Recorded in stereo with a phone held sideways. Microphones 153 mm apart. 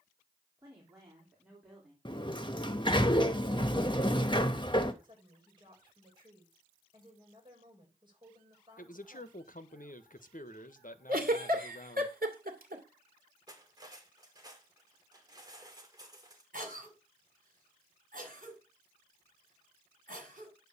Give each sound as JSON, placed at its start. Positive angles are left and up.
{"t": 0.6, "sound": "a woman speaking", "side_deg": -20, "distance_m": 4.5}
{"t": 2.0, "sound": "a sliding door", "side_deg": 30, "distance_m": 0.8}
{"t": 5.0, "sound": "a woman speaking", "side_deg": -30, "distance_m": 7.5}
{"t": 8.8, "sound": "a man speaking", "side_deg": 60, "distance_m": 0.9}
{"t": 11.1, "sound": "a giggle", "side_deg": -70, "distance_m": 2.0}
{"t": 13.5, "sound": "cutlery clinking", "side_deg": -25, "distance_m": 2.0}
{"t": 16.5, "sound": "a cough", "side_deg": -60, "distance_m": 5.0}